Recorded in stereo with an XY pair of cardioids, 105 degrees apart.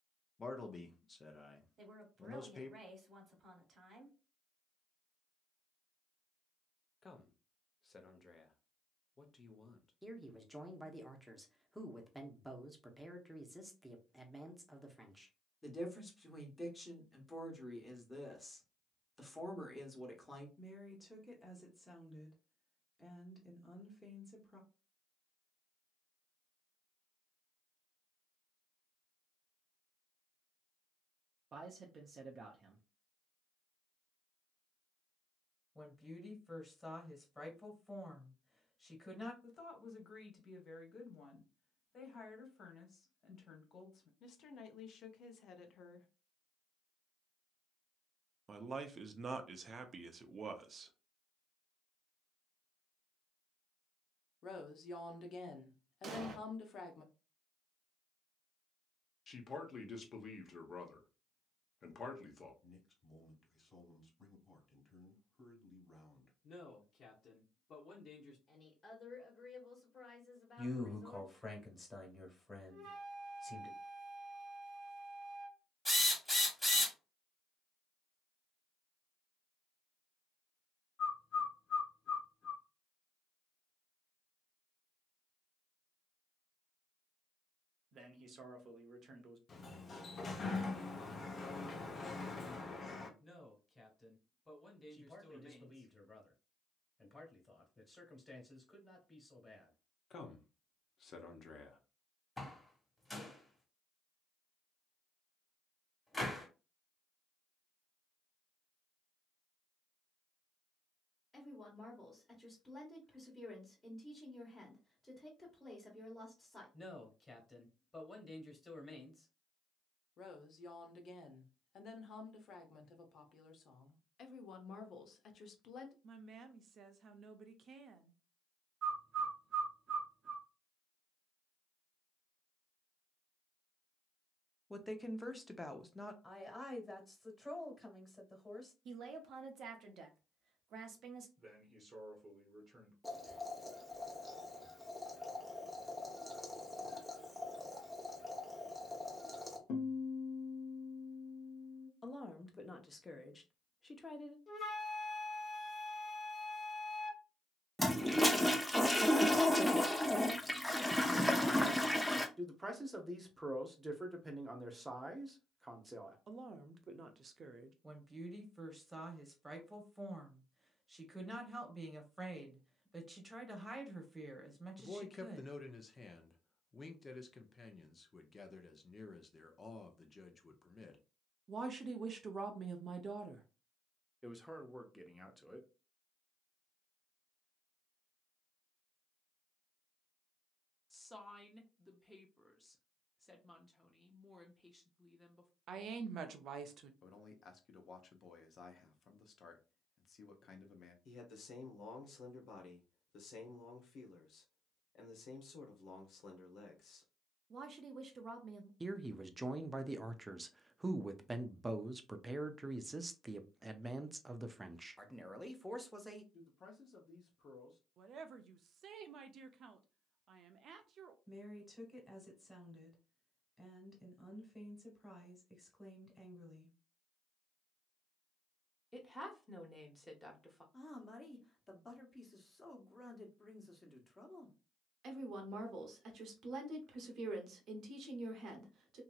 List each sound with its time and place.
0.4 s a man speaking: 30° left, 0.7 m
1.8 s a woman speaking: 55° right, 1.1 m
7.0 s a man speaking: 30° left, 0.8 m
10.0 s a man speaking: 5° right, 0.9 m
15.6 s a woman speaking: 10° left, 1.2 m
20.6 s a woman speaking: straight ahead, 1.1 m
31.5 s a man speaking: 45° right, 0.6 m
35.8 s a woman speaking: 15° left, 1.5 m
39.4 s a woman speaking: 50° left, 1.3 m
44.2 s a woman speaking: 65° left, 0.8 m
48.5 s a man speaking: 45° right, 0.6 m
54.4 s a woman speaking: 55° left, 1.0 m
56.0 s an explosion: 65° right, 0.7 m
59.3 s a man speaking: 40° left, 0.9 m
62.6 s a man speaking: 30° left, 1.4 m
66.4 s a man speaking: 55° left, 1.1 m
68.5 s a woman speaking: 45° left, 1.2 m
70.6 s a man speaking: 20° left, 1.5 m
72.7 s a flute: 60° right, 1.2 m
75.8 s a drill: 5° left, 1.4 m
81.0 s a bird: 60° left, 1.1 m
87.9 s a man speaking: 55° right, 0.8 m
89.5 s a sliding door: 40° left, 0.8 m
93.2 s a man speaking: 20° left, 1.5 m
94.9 s a man speaking: 20° left, 1.5 m
100.1 s a man speaking: 55° left, 0.9 m
102.4 s a door slam: 15° left, 1.6 m
111.3 s a woman speaking: 10° left, 1.3 m
116.7 s a man speaking: 20° left, 1.5 m
120.2 s a woman speaking: 60° left, 0.9 m
124.2 s a woman speaking: 60° left, 0.8 m
126.0 s a woman speaking: 55° right, 0.6 m
128.8 s a bird: 50° right, 0.8 m
134.7 s a woman speaking: 10° left, 0.6 m
136.2 s a woman speaking: 15° left, 1.5 m
138.8 s a woman speaking: 70° right, 0.7 m
141.4 s a man speaking: 35° right, 0.9 m
143.0 s boiling: 5° left, 1.0 m
149.7 s a guitar: 70° left, 0.8 m
152.0 s a woman speaking: 25° left, 0.9 m
154.5 s a flute: 35° left, 1.0 m
157.8 s a toilet flushing: straight ahead, 0.5 m
162.4 s a man speaking: 20° right, 0.9 m
166.3 s a woman speaking: 45° right, 0.6 m
167.8 s a woman speaking: 15° right, 1.1 m
174.8 s a man speaking: 25° left, 0.6 m
181.5 s a woman speaking: 40° right, 0.5 m
184.2 s a man speaking: straight ahead, 0.7 m
190.9 s a woman speaking: straight ahead, 0.7 m
195.7 s a woman speaking: 65° right, 0.6 m
197.0 s a man speaking: 50° left, 0.8 m
201.1 s a man speaking: 70° left, 1.1 m
207.5 s a woman speaking: 50° right, 0.5 m
208.8 s a man speaking: 20° right, 0.5 m
215.0 s a man speaking: straight ahead, 0.7 m
216.3 s a man speaking: 50° left, 0.8 m
218.0 s a woman speaking: 60° right, 0.5 m
221.3 s a woman speaking: 10° left, 1.6 m
228.9 s a woman speaking: 5° left, 1.0 m
230.7 s a woman speaking: 20° left, 1.1 m
235.0 s a woman speaking: 70° right, 1.0 m